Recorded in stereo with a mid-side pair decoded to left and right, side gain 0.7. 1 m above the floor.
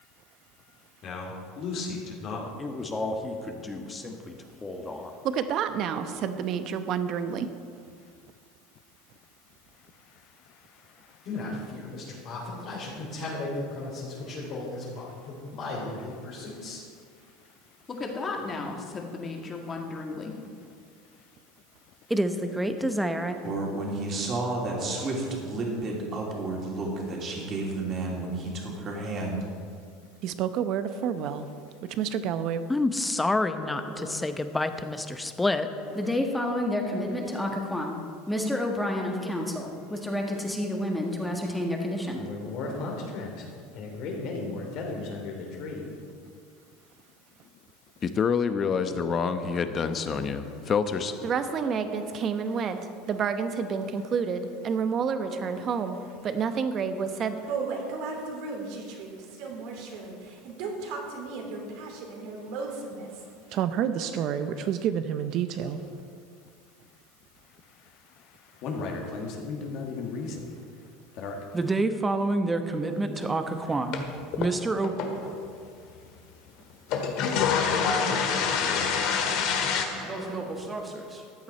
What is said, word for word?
Now, Lucy did not... It was all he could do, simply to hold on. Look at that now, said the Major wonderingly. Do not fear, Mister Moffat, that I shall contaminate the premises which your goal is upon with my little pursuits. Look at that now, said the Major wonderingly. It is the great desire I... Or when he saw that swift, limpid, upward look that she gave the man when he took her hand. He spoke a word of farewell, which Mister Galloway... I'm sorry not to say goodbye to Mister Split. The day following their commitment to Occoquan, Mister O'Brien of Council was directed to see the women to ascertain their condition. There were more foxtracks, and a great many more feathers under the tree. He thoroughly realized the wrong he had done Sonia. Felt her... The rustling magnates came and went. The bargains had been concluded, and Romola returned home, but nothing grave was said. Oh, wait, go out of the room, she shrieked, still more shrilly. And don't talk to me of your passion and your loathsomeness. Tom heard the story, which was given him in detail. One writer claims that we did not even reason. That our... The day following their commitment to Occoquan, Mister O... Those noble sorcerers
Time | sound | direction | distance
1.0 | a man speaking | 50° left | 2.5 m
2.6 | a man speaking | 20° left | 1.3 m
5.2 | a woman speaking | 50° right | 0.8 m
11.2 | a man speaking | 50° left | 3.5 m
17.9 | a woman speaking | 25° left | 2.0 m
22.1 | a woman speaking | 5° right | 0.9 m
23.4 | a man speaking | 40° right | 3 m
30.2 | a woman speaking | 55° right | 0.7 m
32.7 | a woman speaking | 10° left | 0.7 m
36.0 | a woman speaking | 5° left | 1.7 m
42.2 | a man speaking | 60° left | 3 m
48.0 | a man speaking | 35° left | 0.8 m
51.2 | a woman speaking | 40° right | 0.9 m
57.5 | a woman speaking | 70° right | 3 m
63.5 | a woman speaking | 55° right | 0.5 m
68.6 | a man speaking | 60° left | 2 m
71.5 | a woman speaking | 20° right | 0.9 m
73.9 | a toilet flushing | 65° left | 1.4 m
80.0 | a woman speaking | 20° right | 2.0 m